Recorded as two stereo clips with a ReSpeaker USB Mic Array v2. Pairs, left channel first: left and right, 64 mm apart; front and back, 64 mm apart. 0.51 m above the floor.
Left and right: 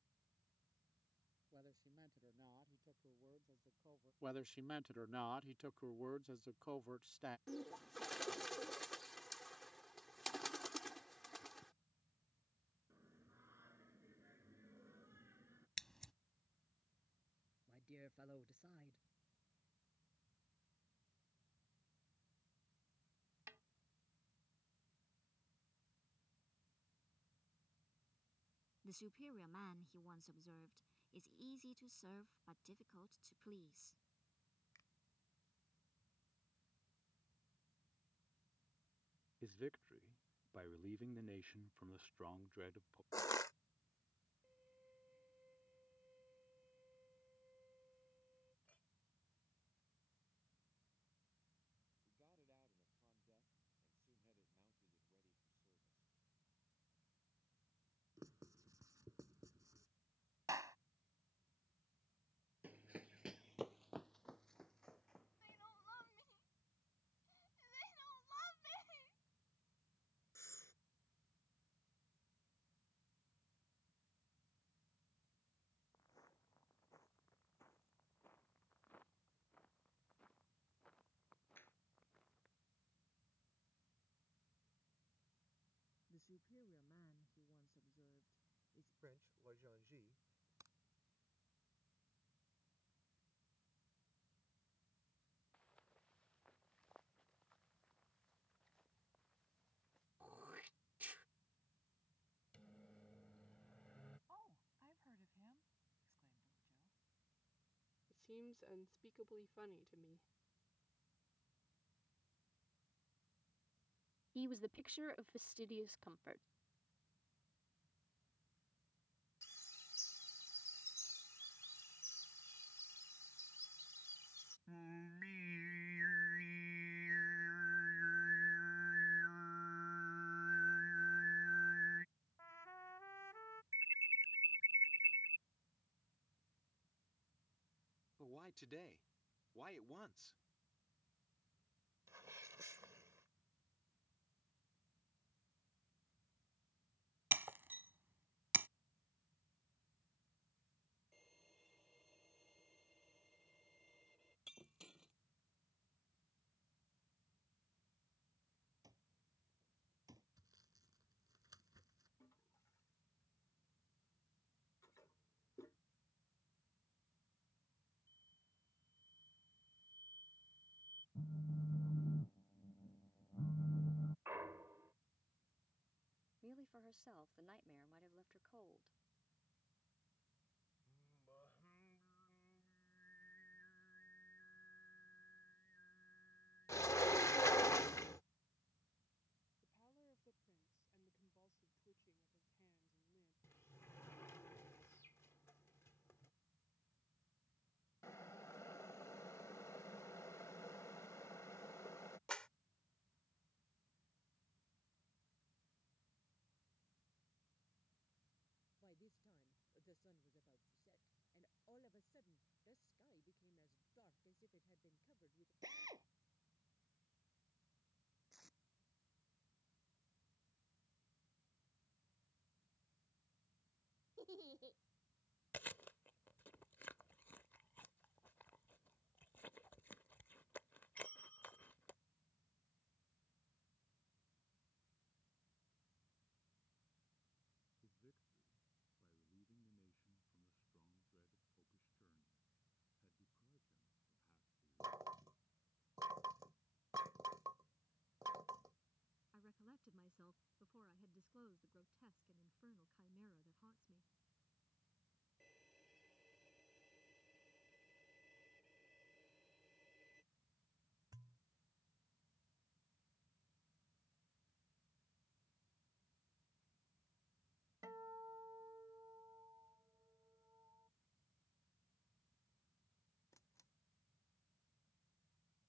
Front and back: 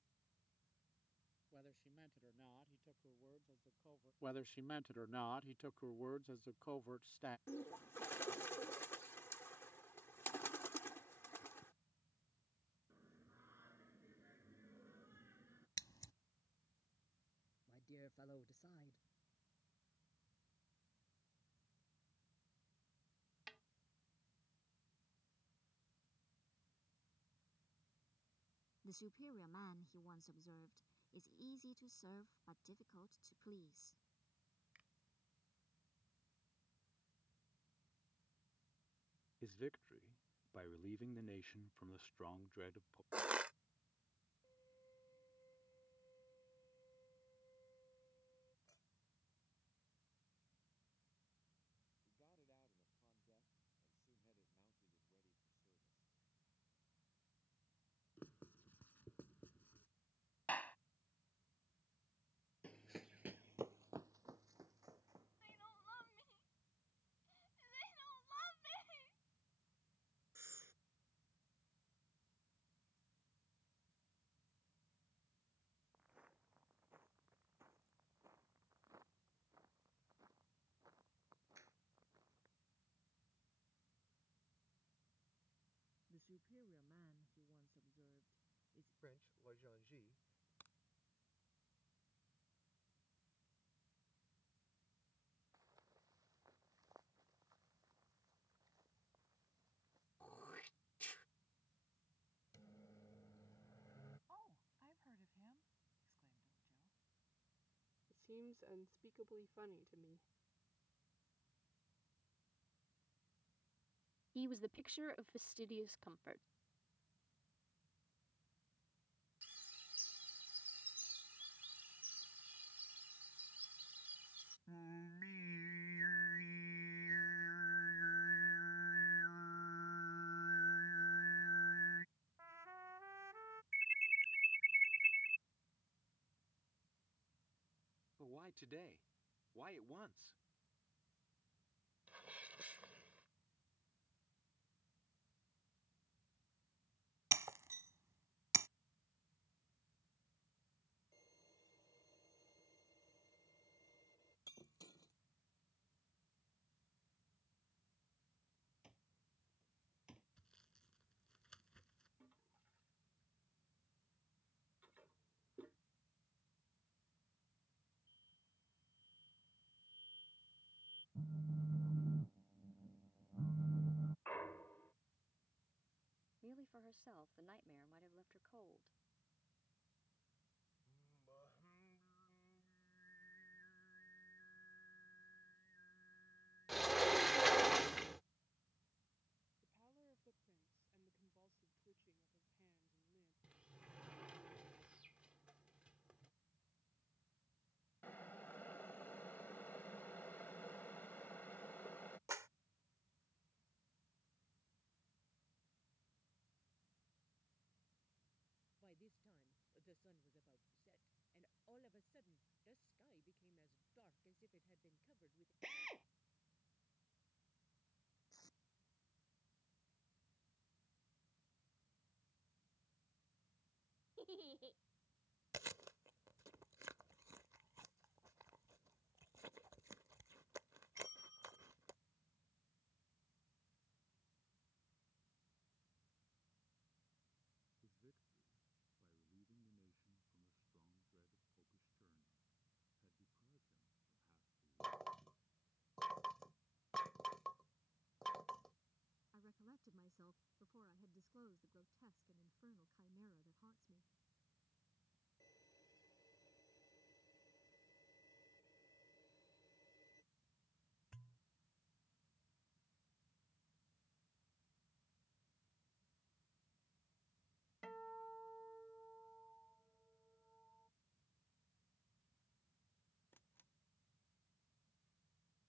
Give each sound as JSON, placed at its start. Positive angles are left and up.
{"t": 1.5, "sound": "a man speaking", "azimuth_deg": -90}
{"t": 4.2, "sound": "a man speaking", "azimuth_deg": -25}
{"t": 7.5, "sound": "a bird", "azimuth_deg": 5}
{"t": 12.9, "sound": "singing", "azimuth_deg": -135}
{"t": 15.8, "sound": "scissors", "azimuth_deg": 10}
{"t": 17.7, "sound": "a man speaking", "azimuth_deg": -15}
{"t": 23.5, "sound": "a snare drum", "azimuth_deg": -95}
{"t": 28.8, "sound": "a woman speaking", "azimuth_deg": 0}
{"t": 34.8, "sound": "a finger snap", "azimuth_deg": 110}
{"t": 39.4, "sound": "a man speaking", "azimuth_deg": -50}
{"t": 43.1, "sound": "crushing", "azimuth_deg": 110}
{"t": 44.4, "sound": "a violin", "azimuth_deg": -15}
{"t": 48.6, "sound": "a clink", "azimuth_deg": 25}
{"t": 52.0, "sound": "a man speaking", "azimuth_deg": -40}
{"t": 58.2, "sound": "writing", "azimuth_deg": -60}
{"t": 60.5, "sound": "a clap", "azimuth_deg": -65}
{"t": 62.6, "sound": "running footsteps", "azimuth_deg": -45}
{"t": 65.4, "sound": "crying", "azimuth_deg": 50}
{"t": 70.3, "sound": "breathing", "azimuth_deg": 135}
{"t": 75.9, "sound": "footsteps", "azimuth_deg": 105}
{"t": 81.5, "sound": "a clap", "azimuth_deg": 145}
{"t": 86.1, "sound": "a woman speaking", "azimuth_deg": 125}
{"t": 89.0, "sound": "a man speaking", "azimuth_deg": -55}
{"t": 90.6, "sound": "a crack", "azimuth_deg": -60}
{"t": 95.5, "sound": "footsteps", "azimuth_deg": 165}
{"t": 100.2, "sound": "throat clearing", "azimuth_deg": -45}
{"t": 102.5, "sound": "a microwave", "azimuth_deg": 20}
{"t": 104.3, "sound": "a woman speaking", "azimuth_deg": -135}
{"t": 108.1, "sound": "a woman speaking", "azimuth_deg": 175}
{"t": 114.3, "sound": "a woman speaking", "azimuth_deg": -140}
{"t": 119.4, "sound": "a bird", "azimuth_deg": 125}
{"t": 124.7, "sound": "singing", "azimuth_deg": 0}
{"t": 132.4, "sound": "a trumpet", "azimuth_deg": 140}
{"t": 133.7, "sound": "an alarm", "azimuth_deg": -95}
{"t": 138.2, "sound": "a man speaking", "azimuth_deg": 170}
{"t": 142.1, "sound": "a sneeze", "azimuth_deg": -120}
{"t": 147.3, "sound": "breaking glass", "azimuth_deg": -145}
{"t": 151.1, "sound": "a violin", "azimuth_deg": 5}
{"t": 154.5, "sound": "breaking glass", "azimuth_deg": -10}
{"t": 158.8, "sound": "an alarm clock", "azimuth_deg": -105}
{"t": 160.4, "sound": "sawing", "azimuth_deg": -80}
{"t": 162.2, "sound": "a toilet flushing", "azimuth_deg": 120}
{"t": 168.1, "sound": "an explosion", "azimuth_deg": 140}
{"t": 171.2, "sound": "a phone buzzing", "azimuth_deg": 120}
{"t": 174.2, "sound": "a clunk", "azimuth_deg": -50}
{"t": 176.4, "sound": "a woman speaking", "azimuth_deg": -150}
{"t": 180.8, "sound": "singing", "azimuth_deg": 35}
{"t": 186.7, "sound": "a sliding door", "azimuth_deg": 90}
{"t": 189.6, "sound": "a woman speaking", "azimuth_deg": 130}
{"t": 193.4, "sound": "a sliding door", "azimuth_deg": 115}
{"t": 198.0, "sound": "boiling", "azimuth_deg": 55}
{"t": 202.3, "sound": "a clap", "azimuth_deg": 165}
{"t": 208.8, "sound": "a woman speaking", "azimuth_deg": 70}
{"t": 215.6, "sound": "a drill", "azimuth_deg": -100}
{"t": 218.3, "sound": "tape being pulled", "azimuth_deg": -5}
{"t": 224.2, "sound": "a giggle", "azimuth_deg": -120}
{"t": 225.5, "sound": "chewing", "azimuth_deg": 150}
{"t": 230.9, "sound": "a bell", "azimuth_deg": 155}
{"t": 237.8, "sound": "a man speaking", "azimuth_deg": 145}
{"t": 244.8, "sound": "knocking", "azimuth_deg": -85}
{"t": 249.3, "sound": "a woman speaking", "azimuth_deg": -160}
{"t": 255.4, "sound": "a violin", "azimuth_deg": 0}
{"t": 261.1, "sound": "a pop", "azimuth_deg": -80}
{"t": 267.8, "sound": "a guitar", "azimuth_deg": -75}
{"t": 273.3, "sound": "a camera shutter", "azimuth_deg": 55}